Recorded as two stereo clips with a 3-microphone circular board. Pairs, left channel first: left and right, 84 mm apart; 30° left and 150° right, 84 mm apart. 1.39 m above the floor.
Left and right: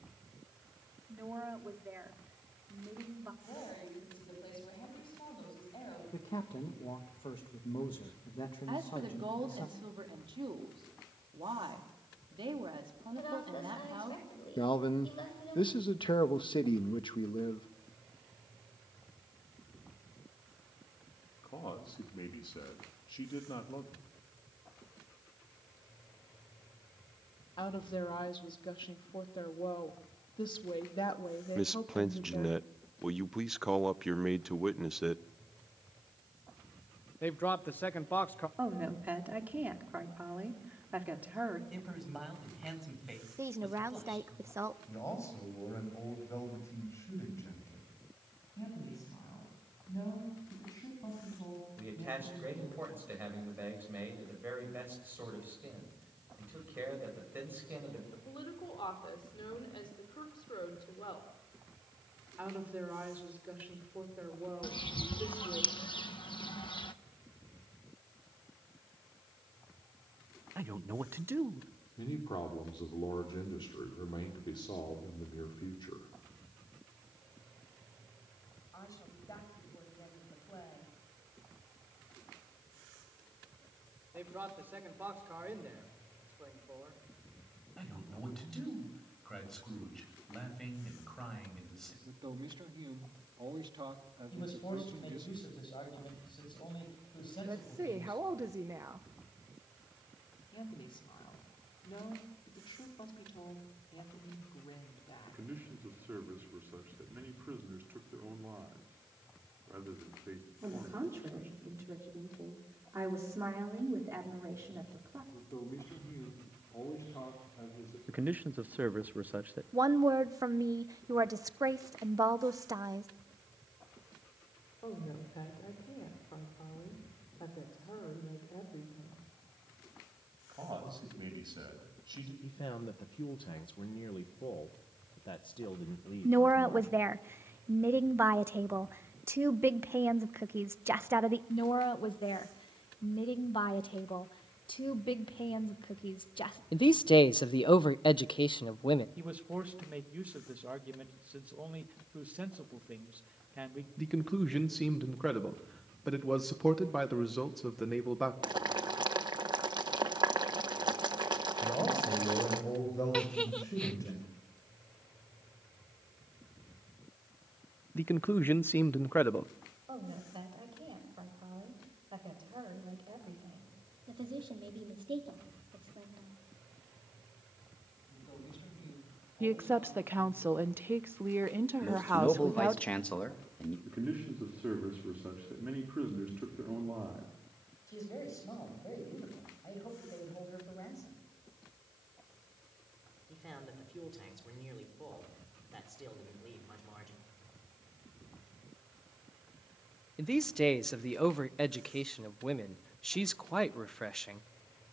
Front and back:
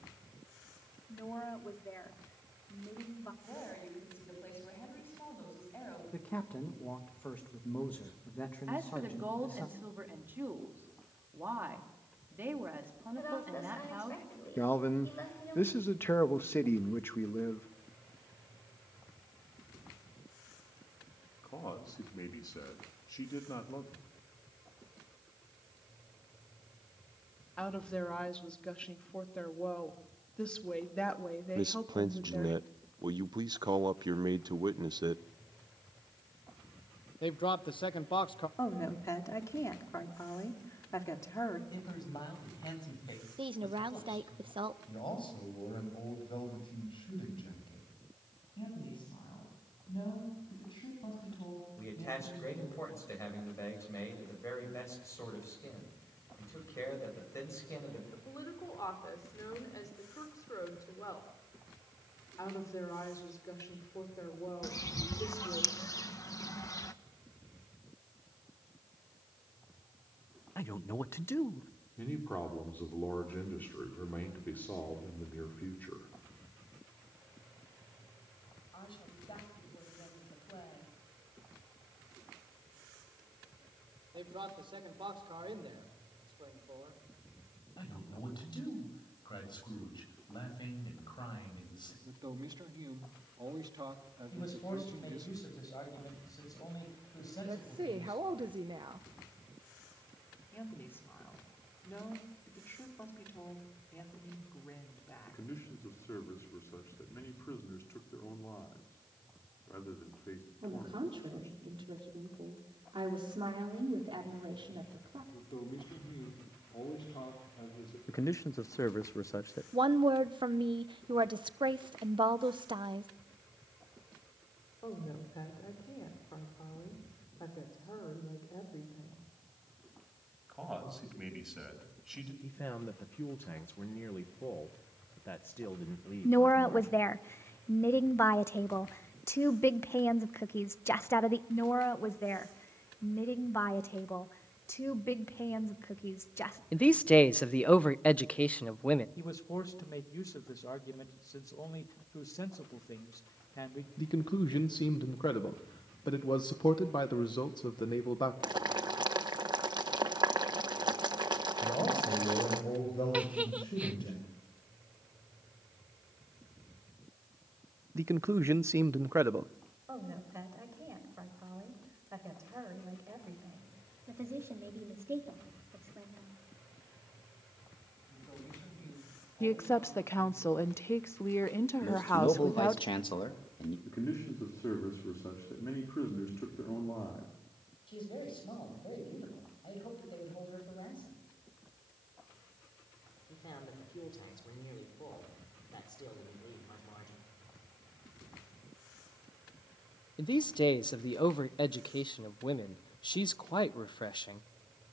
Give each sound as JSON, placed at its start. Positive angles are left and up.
{"t": 1.1, "sound": "a woman speaking", "azimuth_deg": -30, "distance_m": 3.0}
{"t": 3.4, "sound": "a woman speaking", "azimuth_deg": 95, "distance_m": 10.0}
{"t": 6.1, "sound": "a man speaking", "azimuth_deg": 95, "distance_m": 2.0}
{"t": 8.7, "sound": "a woman speaking", "azimuth_deg": -85, "distance_m": 3.5}
{"t": 13.2, "sound": "a woman speaking", "azimuth_deg": 90, "distance_m": 8.0}
{"t": 14.6, "sound": "a man speaking", "azimuth_deg": 90, "distance_m": 1.2}
{"t": 21.4, "sound": "a man speaking", "azimuth_deg": 70, "distance_m": 2.0}
{"t": 27.6, "sound": "a woman speaking", "azimuth_deg": 110, "distance_m": 1.9}
{"t": 31.6, "sound": "a man speaking", "azimuth_deg": -175, "distance_m": 0.7}
{"t": 37.2, "sound": "a man speaking", "azimuth_deg": 25, "distance_m": 1.0}
{"t": 38.6, "sound": "a woman speaking", "azimuth_deg": -20, "distance_m": 2.5}
{"t": 41.7, "sound": "a man speaking", "azimuth_deg": -5, "distance_m": 7.0}
{"t": 43.4, "sound": "a woman speaking", "azimuth_deg": -150, "distance_m": 0.9}
{"t": 44.9, "sound": "a man speaking", "azimuth_deg": 35, "distance_m": 8.0}
{"t": 48.6, "sound": "a woman speaking", "azimuth_deg": 45, "distance_m": 9.0}
{"t": 51.8, "sound": "a man speaking", "azimuth_deg": -25, "distance_m": 8.5}
{"t": 58.1, "sound": "a woman speaking", "azimuth_deg": 75, "distance_m": 4.5}
{"t": 62.4, "sound": "a woman speaking", "azimuth_deg": -20, "distance_m": 5.5}
{"t": 64.6, "sound": "a bird", "azimuth_deg": 80, "distance_m": 1.1}
{"t": 70.5, "sound": "a man speaking", "azimuth_deg": -30, "distance_m": 0.9}
{"t": 72.0, "sound": "a man speaking", "azimuth_deg": 95, "distance_m": 3.0}
{"t": 78.7, "sound": "a woman speaking", "azimuth_deg": 45, "distance_m": 7.5}
{"t": 84.1, "sound": "a man speaking", "azimuth_deg": -155, "distance_m": 5.0}
{"t": 87.8, "sound": "a man speaking", "azimuth_deg": 5, "distance_m": 9.5}
{"t": 92.0, "sound": "a man speaking", "azimuth_deg": -115, "distance_m": 2.5}
{"t": 94.3, "sound": "a man speaking", "azimuth_deg": 75, "distance_m": 9.5}
{"t": 97.5, "sound": "a woman speaking", "azimuth_deg": -140, "distance_m": 1.1}
{"t": 100.5, "sound": "a woman speaking", "azimuth_deg": 95, "distance_m": 3.5}
{"t": 105.3, "sound": "a man speaking", "azimuth_deg": -25, "distance_m": 4.0}
{"t": 110.6, "sound": "a woman speaking", "azimuth_deg": -145, "distance_m": 4.5}
{"t": 115.3, "sound": "a man speaking", "azimuth_deg": 40, "distance_m": 4.5}
{"t": 118.1, "sound": "a man speaking", "azimuth_deg": -20, "distance_m": 0.8}
{"t": 119.7, "sound": "a woman speaking", "azimuth_deg": -135, "distance_m": 1.1}
{"t": 124.8, "sound": "a woman speaking", "azimuth_deg": 65, "distance_m": 3.5}
{"t": 130.5, "sound": "a man speaking", "azimuth_deg": -65, "distance_m": 8.0}
{"t": 132.4, "sound": "a man speaking", "azimuth_deg": 90, "distance_m": 1.3}
{"t": 136.2, "sound": "a woman speaking", "azimuth_deg": -30, "distance_m": 0.8}
{"t": 141.5, "sound": "a woman speaking", "azimuth_deg": 90, "distance_m": 1.4}
{"t": 146.7, "sound": "a man speaking", "azimuth_deg": 105, "distance_m": 0.6}
{"t": 149.2, "sound": "a man speaking", "azimuth_deg": -20, "distance_m": 1.7}
{"t": 154.0, "sound": "a man speaking", "azimuth_deg": 0, "distance_m": 1.2}
{"t": 158.4, "sound": "boiling", "azimuth_deg": -120, "distance_m": 1.2}
{"t": 161.6, "sound": "a man speaking", "azimuth_deg": 45, "distance_m": 5.5}
{"t": 163.1, "sound": "a giggle", "azimuth_deg": 155, "distance_m": 0.6}
{"t": 167.9, "sound": "a man speaking", "azimuth_deg": 155, "distance_m": 0.6}
{"t": 169.9, "sound": "a woman speaking", "azimuth_deg": -95, "distance_m": 6.0}
{"t": 174.1, "sound": "a woman speaking", "azimuth_deg": -90, "distance_m": 3.5}
{"t": 178.1, "sound": "a man speaking", "azimuth_deg": 90, "distance_m": 9.0}
{"t": 179.4, "sound": "a woman speaking", "azimuth_deg": -30, "distance_m": 0.9}
{"t": 181.8, "sound": "a man speaking", "azimuth_deg": 15, "distance_m": 1.7}
{"t": 183.9, "sound": "a man speaking", "azimuth_deg": -20, "distance_m": 3.5}
{"t": 187.9, "sound": "a man speaking", "azimuth_deg": 40, "distance_m": 9.0}
{"t": 193.3, "sound": "a man speaking", "azimuth_deg": 0, "distance_m": 5.5}
{"t": 200.2, "sound": "a man speaking", "azimuth_deg": 5, "distance_m": 0.8}